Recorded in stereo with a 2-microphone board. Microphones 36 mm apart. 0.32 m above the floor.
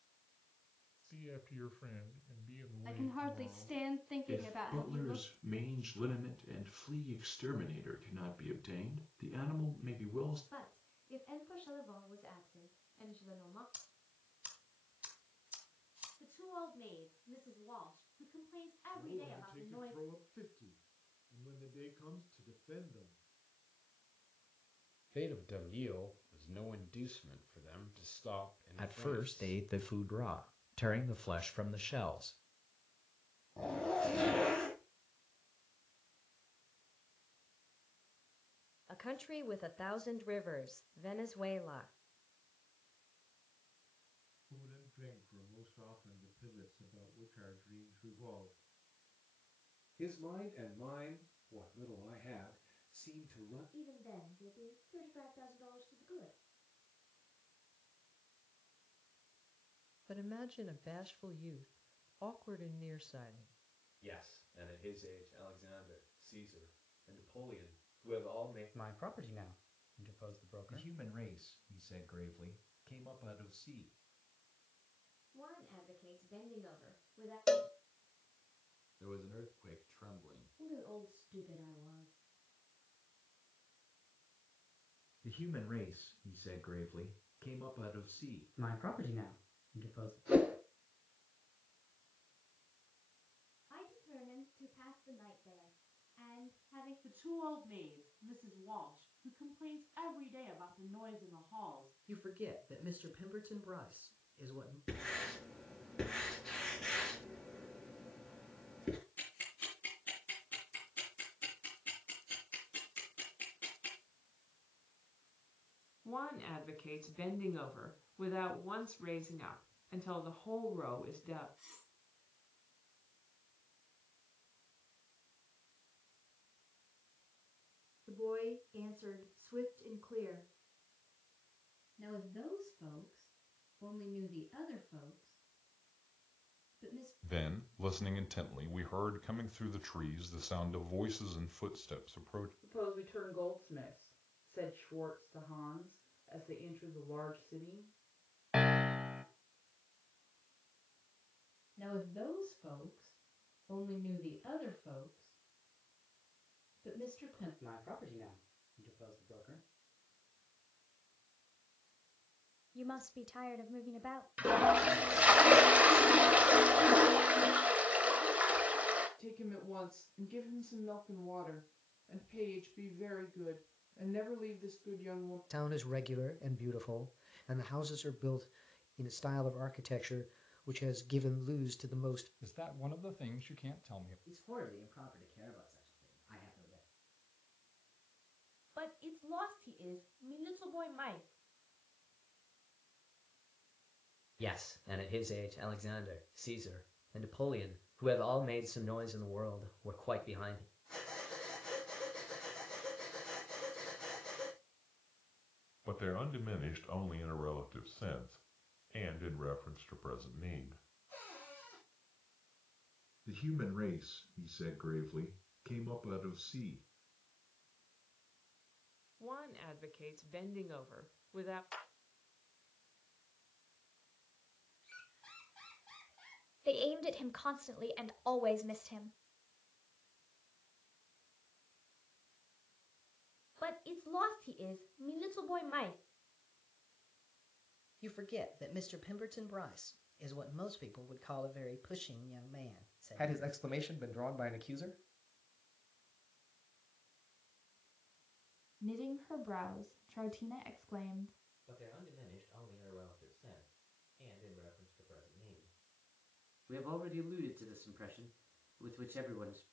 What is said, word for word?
See after your friend and be in the way I can hardly tomorrow. stand thinking if about how Hitler's mange, liniment, and flea exterminator cannot be obtained, the animal may be well... But if N. Fauchelevent was absent, and Gillenormand... The two old maids, Missus Walsh, who complains every day about the noise... Throw up fifty, and when the day comes to defend them. Fate of Delisle was no inducement for them to stop in At France. First, they ate the food raw, tearing the flesh from the shells. A country with a thousand rivers, Venezuela. Food and drink were most often the pivots about which our dreams revolved. His mind and mine, what little I had, seemed to run... Even then, there'd be thirty-five thousand dollars to the good. But imagine a bashful youth, awkward and nearsighted. Yes, and at his age, Alexander, Caesar, and Napoleon, who have all made... My property now, interposed the broker. The human race, he said gravely, came up out of sea. Warren advocates bending over without... There was an earthquake trembling. What an old stupid I was. The human race, he said gravely, came up out of sea. My property now, interposed. I determined to pass the night there, and having the two old maids, Missus Walsh, who complains every day about the noise in the halls. You forget that Mister Pemberton Bryce is what... One advocates bending over without once raising up until the whole row is done. The boy answered swift and clear. Now if those folks only knew the other folks, but Miss... Then, listening intently, we heard coming through the trees the sound of voices and footsteps approach. Suppose we turn goldsmiths, said Schwartz to Hans as they entered the large city. Now if those folks only knew the other folks, but Mister Pimp... My property now, interposed the broker. You must be tired of moving about. Take him at once, and give him some milk and water. And Page, be very good, and never leave this good young woman. The town is regular and beautiful, and the houses are built in a style of architecture which has given Luz to the most... Is that one of the things you can't tell me? It's horribly improper to care about such a thing, I have to admit. But it's lost he is, me little boy Mike. Yes, and at his age, Alexander, Caesar, and Napoleon, who have all made some noise in the world, were quite behind him. But they're undiminished only in a relative sense, and in reference to present need. The human race, he said gravely, came up out of sea. One advocates bending over without... They aimed at him constantly and always missed him. But it's lost he is, me little boy Mike. You forget that Mister Pemberton Bryce is what most people would call a very pushing young man. Had his exclamation been drawn by an accuser? Knitting her brows, Troutina exclaimed, But they're undiminished only in a relative sense, and in reference to present need. We have already alluded to this impression, with which everyone is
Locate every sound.
1.0 s a man speaking: 25° left (ahead or behind), 1.5 m; by 3.9 s 5° left (ahead or behind), 3 m
2.9 s a woman speaking: 20° right (ahead or behind), 2.5 m
4.3 s a man speaking: 10° right (ahead or behind), 4.5 m
10.5 s a woman speaking: 40° left (ahead or behind), 3.5 m
13.7 s ticking: 45° right (ahead or behind), 3 m
16.2 s a woman speaking: 75° left (ahead or behind), 4.5 m
18.9 s a man speaking: 35° left (ahead or behind), 3 m
25.1 s a man speaking: 35° left (ahead or behind), 1.2 m
28.8 s a man speaking: 20° left (ahead or behind), 0.8 m
33.6 s a zipper: 20° left (ahead or behind), 7.5 m
38.9 s a woman speaking: 15° left (ahead or behind), 0.9 m
44.5 s a man speaking: 15° right (ahead or behind), 5 m
50.0 s a man speaking: 35° left (ahead or behind), 6.5 m
53.7 s a woman speaking: 80° left, 5 m
60.1 s a woman speaking: 20° right (ahead or behind), 0.9 m
64.0 s a man speaking: 25° left (ahead or behind), 7.5 m
68.7 s a man speaking: 35° left (ahead or behind), 1.4 m
70.7 s a man speaking: 15° left (ahead or behind), 2 m
75.3 s a woman speaking: 15° left (ahead or behind), 4 m
77.5 s a cowbell: 20° left (ahead or behind), 0.6 m
79.0 s a man speaking: 15° left (ahead or behind), 3 m
80.6 s a woman speaking: 50° right (ahead or behind), 3 m
85.2 s a man speaking: 65° left (ahead or behind), 3.5 m
88.6 s a man speaking: 75° left (ahead or behind), 3.5 m
90.3 s a whoosh: 40° right (ahead or behind), 1.3 m
93.7 s a woman speaking: 65° left (ahead or behind), 5 m
97.0 s a woman speaking: 50° right (ahead or behind), 2.5 m
102.1 s a man speaking: 55° right (ahead or behind), 3 m
104.9 s writing: 15° left (ahead or behind), 6.5 m
109.2 s ticking: 50° left (ahead or behind), 5.5 m
116.0 s a woman speaking: 35° left (ahead or behind), 3 m
121.6 s cutlery clinking: 15° right (ahead or behind), 5 m
128.1 s a woman speaking: 65° right (ahead or behind), 3.5 m
132.0 s a woman speaking: 10° left (ahead or behind), 6.5 m
137.2 s a man speaking: 10° right (ahead or behind), 1.3 m
142.6 s a woman speaking: 60° left (ahead or behind), 6 m
148.5 s a piano: 20° right (ahead or behind), 1.1 m
151.8 s a woman speaking: 35° left (ahead or behind), 6.5 m
157.6 s a man speaking: 15° left (ahead or behind), 6.5 m
162.8 s a woman speaking: 15° right (ahead or behind), 1.3 m
164.4 s a toilet flushing: 40° right (ahead or behind), 1.1 m
169.2 s a woman speaking: 20° left (ahead or behind), 6.5 m
175.5 s a man speaking: 5° left (ahead or behind), 0.9 m
182.4 s a man speaking: 25° left (ahead or behind), 1.2 m
184.3 s a man speaking: 5° right (ahead or behind), 3.5 m
188.8 s a woman speaking: 50° right (ahead or behind), 1.9 m
194.4 s a man speaking: 10° left (ahead or behind), 1.3 m
200.9 s breathing: 25° left (ahead or behind), 6.5 m
205.9 s a man speaking: 35° left (ahead or behind), 1.7 m
211.1 s a cupboard door: 55° left (ahead or behind), 4.5 m
213.3 s a man speaking: 20° right (ahead or behind), 5 m
219.2 s a woman speaking: 15° right (ahead or behind), 0.9 m
221.7 s a clap: 25° left (ahead or behind), 7.5 m
224.8 s a squeak: 30° left (ahead or behind), 1.8 m
226.7 s a woman speaking: 15° right (ahead or behind), 1.1 m
233.6 s a woman speaking: 40° left (ahead or behind), 1.1 m
238.0 s a man speaking: 15° left (ahead or behind), 1.5 m
243.2 s a man speaking: centre (ahead or behind), 1.6 m
248.8 s a woman speaking: centre (ahead or behind), 2.5 m
251.7 s a man speaking: 5° right (ahead or behind), 6 m
256.7 s a man speaking: 70° right (ahead or behind), 3 m